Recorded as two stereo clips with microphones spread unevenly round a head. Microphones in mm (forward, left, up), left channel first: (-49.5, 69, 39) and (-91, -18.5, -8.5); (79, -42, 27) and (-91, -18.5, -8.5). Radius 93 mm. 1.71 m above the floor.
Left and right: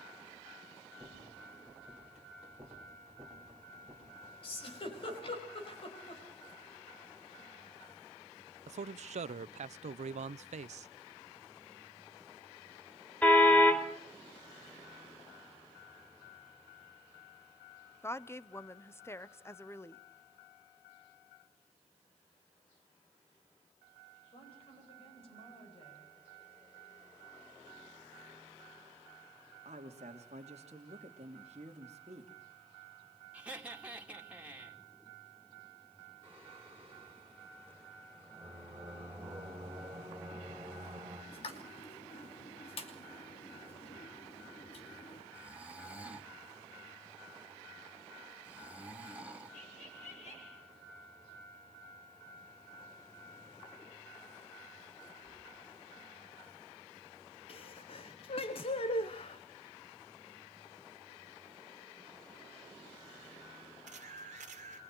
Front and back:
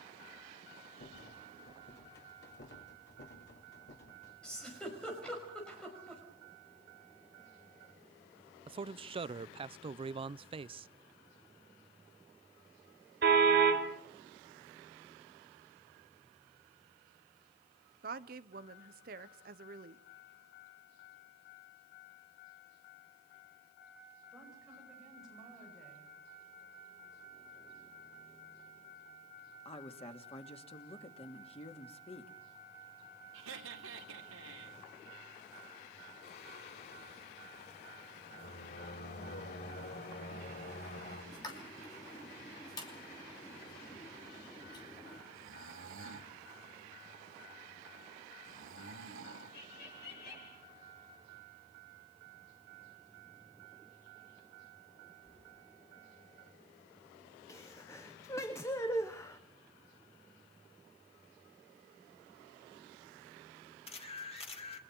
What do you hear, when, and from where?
1.0 s a rattle: 30° right, 5 m
4.4 s a giggle: 75° left, 5.5 m
8.7 s a man speaking: 125° right, 0.6 m
13.2 s a car horn: 130° left, 4 m
18.0 s a woman speaking: 125° left, 0.9 m
24.3 s a woman speaking: 85° left, 9.5 m
29.6 s a woman speaking: 60° right, 2.5 m
33.3 s laughter: 165° left, 4 m
36.2 s singing: 40° right, 8.5 m
41.3 s a pop: 60° left, 3 m
45.3 s snoring: 155° left, 2 m
49.5 s laughter: 35° left, 5.5 m
55.2 s keys jangling: 70° left, 3.5 m
57.5 s a sneeze: 65° left, 1.0 m
63.9 s a camera shutter: 55° right, 2.5 m